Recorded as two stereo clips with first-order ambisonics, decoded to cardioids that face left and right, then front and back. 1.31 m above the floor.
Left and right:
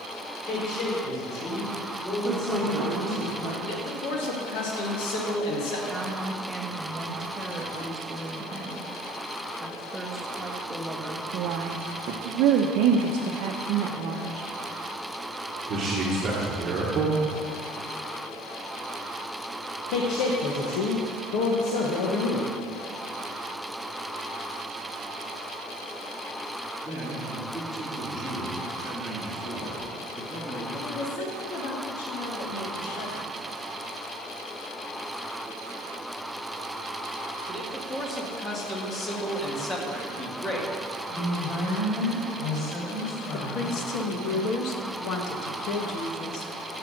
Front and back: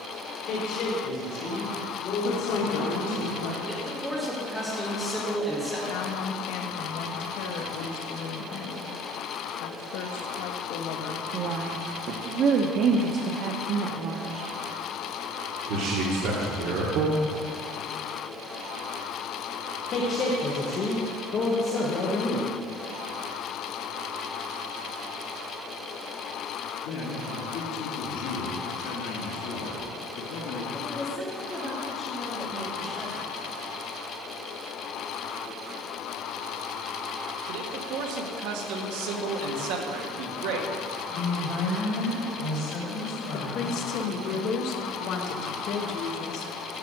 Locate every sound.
0.5 s a man speaking: 45° left, 4 m
2.2 s a woman speaking: 10° right, 1.6 m
3.6 s a man speaking: 95° left, 2 m
5.9 s a woman speaking: 5° right, 1.1 m
11.3 s a woman speaking: 130° right, 0.7 m
15.7 s a man speaking: 150° right, 1.3 m
19.9 s a man speaking: 60° left, 1.2 m
26.8 s a man speaking: 15° left, 2.5 m
30.7 s a woman speaking: 80° left, 2 m
37.5 s a man speaking: 160° left, 1.6 m
41.1 s a woman speaking: 30° left, 4.5 m
43.3 s a woman speaking: 45° left, 1.3 m